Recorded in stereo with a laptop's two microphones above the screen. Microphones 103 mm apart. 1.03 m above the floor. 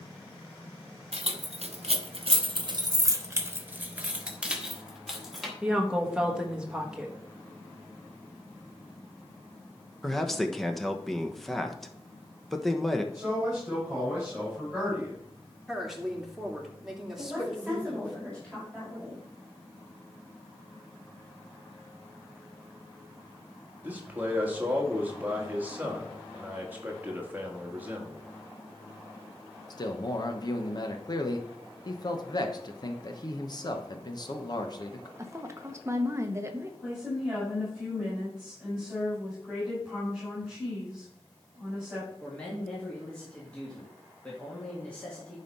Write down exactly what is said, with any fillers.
The uncle felt in his pocket. Perhaps they can't help being fact, but they might have. So I still call myself her guardian. Parrish leaned forward, making a swift move. It wasn't sensible for her to talk that way. This play I saw was by his son, and I expected a family resemblance. Still more, on viewing the matter clearly, he felt vexed to think that he himself had been so largely the... A thought crossed my mind that it might... Place in the oven a few minutes and serve with grated Parmesan cheese on a separate... For men never enlisted duty, but only necessity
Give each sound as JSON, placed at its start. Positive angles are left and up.
{"t": 1.1, "sound": "keys jangling", "side_deg": -70, "distance_m": 1.0}
{"t": 5.6, "sound": "a woman speaking", "side_deg": -10, "distance_m": 1.3}
{"t": 10.0, "sound": "a man speaking", "side_deg": 5, "distance_m": 1.1}
{"t": 13.1, "sound": "a man speaking", "side_deg": 0, "distance_m": 6.0}
{"t": 15.7, "sound": "a woman speaking", "side_deg": -5, "distance_m": 2.5}
{"t": 17.2, "sound": "a woman speaking", "side_deg": 10, "distance_m": 5.0}
{"t": 23.8, "sound": "a man speaking", "side_deg": -15, "distance_m": 1.6}
{"t": 29.7, "sound": "a man speaking", "side_deg": 45, "distance_m": 1.0}
{"t": 35.2, "sound": "a woman speaking", "side_deg": -25, "distance_m": 0.9}
{"t": 36.8, "sound": "a woman speaking", "side_deg": -5, "distance_m": 5.0}
{"t": 42.2, "sound": "a man speaking", "side_deg": 10, "distance_m": 2.0}